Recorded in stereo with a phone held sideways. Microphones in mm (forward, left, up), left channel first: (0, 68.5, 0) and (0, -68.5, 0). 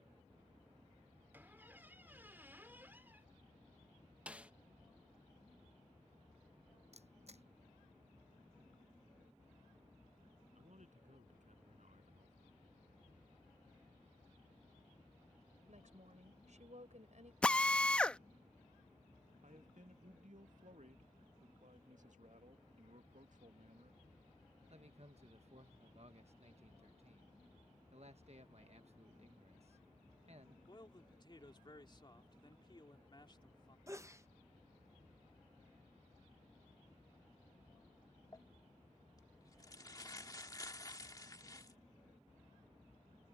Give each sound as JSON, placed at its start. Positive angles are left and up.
{"t": 1.3, "sound": "a squeak", "side_deg": -15}
{"t": 4.3, "sound": "a snare drum", "side_deg": -10}
{"t": 6.9, "sound": "a camera shutter", "side_deg": -55}
{"t": 10.6, "sound": "a man speaking", "side_deg": -65}
{"t": 15.7, "sound": "a woman speaking", "side_deg": -65}
{"t": 17.4, "sound": "a drill", "side_deg": 10}
{"t": 19.4, "sound": "a man speaking", "side_deg": -65}
{"t": 24.7, "sound": "a man speaking", "side_deg": -55}
{"t": 30.7, "sound": "a man speaking", "side_deg": 35}
{"t": 33.9, "sound": "a sneeze", "side_deg": -25}
{"t": 38.3, "sound": "crumpling", "side_deg": 30}